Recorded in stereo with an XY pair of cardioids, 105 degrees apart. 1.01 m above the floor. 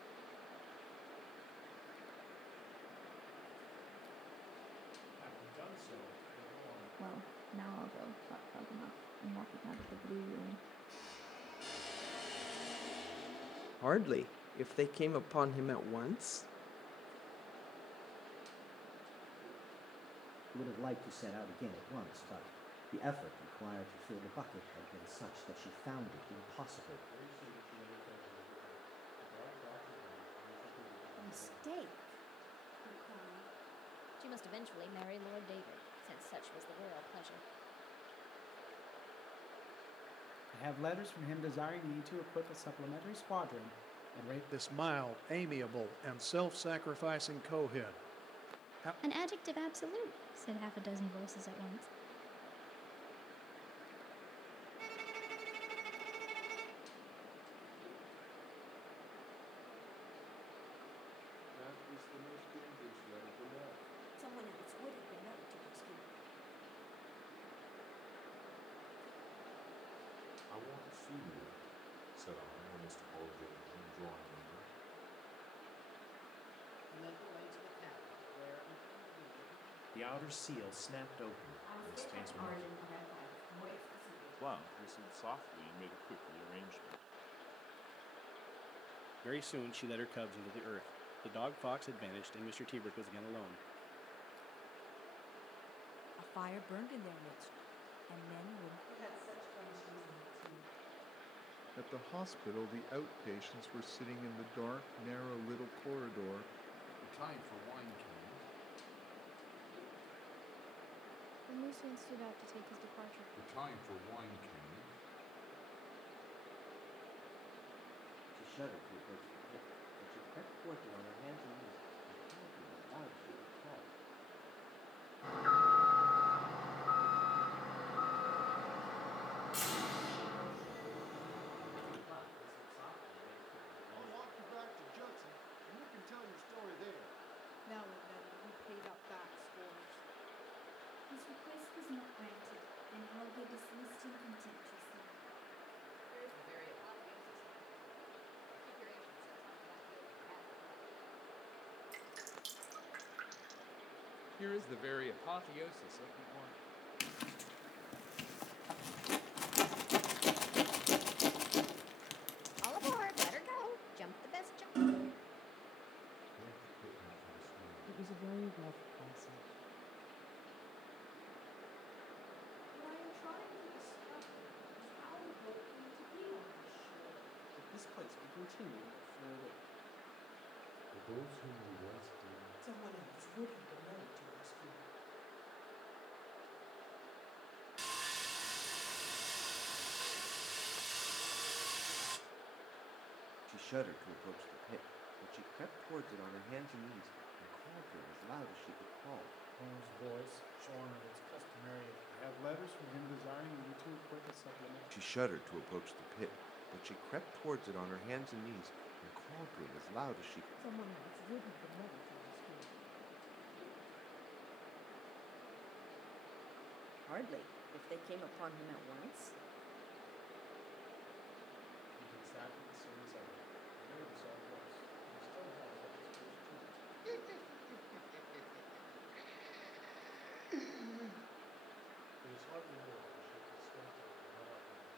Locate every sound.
5.2 s a man speaking: 20° left, 8 m; by 6.9 s 30° left, 9 m
7.0 s a woman speaking: 40° right, 1.1 m
9.7 s a squeak: 25° left, 4.5 m
13.8 s a woman speaking: 50° left, 0.6 m
20.5 s a man speaking: 5° right, 1.5 m
27.1 s a man speaking: 40° left, 5.5 m
31.2 s a woman speaking: 50° right, 2.0 m
34.2 s a woman speaking: 65° left, 0.8 m
40.5 s a man speaking: 35° left, 1.2 m
44.5 s a man speaking: 30° right, 0.6 m
49.0 s a woman speaking: 10° right, 0.5 m
54.8 s a violin: 60° right, 0.7 m
61.5 s a man speaking: 25° right, 2 m
64.2 s a woman speaking: 5° right, 2.5 m
70.5 s a man speaking: 30° right, 2.5 m
76.9 s a man speaking: 55° left, 1.7 m
79.9 s a man speaking: 35° left, 1.8 m
81.7 s a woman speaking: 50° left, 9.5 m
84.4 s a man speaking: 15° left, 0.9 m
89.2 s a man speaking: straight ahead, 0.5 m
96.2 s a woman speaking: 70° left, 0.6 m
98.9 s a woman speaking: 15° left, 5.5 m
101.8 s a man speaking: 5° right, 0.7 m
107.0 s a man speaking: 50° left, 2 m
111.5 s a woman speaking: 70° right, 0.6 m
113.4 s a man speaking: 25° left, 2.5 m
118.3 s a man speaking: straight ahead, 1.8 m
125.2 s an alarm: 20° left, 6 m
132.1 s a man speaking: 50° left, 6 m
133.9 s a man speaking: 60° right, 2.5 m
137.7 s a woman speaking: 5° left, 1.6 m
141.1 s a woman speaking: 10° right, 3.5 m
146.1 s a woman speaking: 35° right, 6.5 m
151.9 s dripping: 65° right, 3.5 m
154.4 s a woman speaking: 30° left, 0.8 m
157.0 s a zipper: 45° left, 1.3 m
162.6 s a woman speaking: 35° left, 0.7 m
164.8 s hammering: 60° right, 2 m
166.4 s a man speaking: 15° left, 4 m
167.9 s a woman speaking: 40° left, 0.5 m
172.7 s a woman speaking: 40° left, 9 m
177.6 s a man speaking: 35° left, 1.7 m
180.9 s a man speaking: 60° right, 4 m
182.6 s a woman speaking: 25° left, 4.5 m
187.8 s sawing: 20° right, 1.3 m
193.5 s a man speaking: 60° right, 1.2 m
199.6 s a man speaking: 45° right, 4 m
202.1 s a man speaking: 60° left, 1.8 m
204.9 s a man speaking: 20° right, 0.8 m
210.6 s a woman speaking: 70° left, 0.8 m
217.1 s a woman speaking: 50° right, 1.3 m
222.0 s a man speaking: 20° left, 4.5 m
227.1 s laughter: 15° right, 1.0 m
232.2 s a man speaking: 40° right, 4 m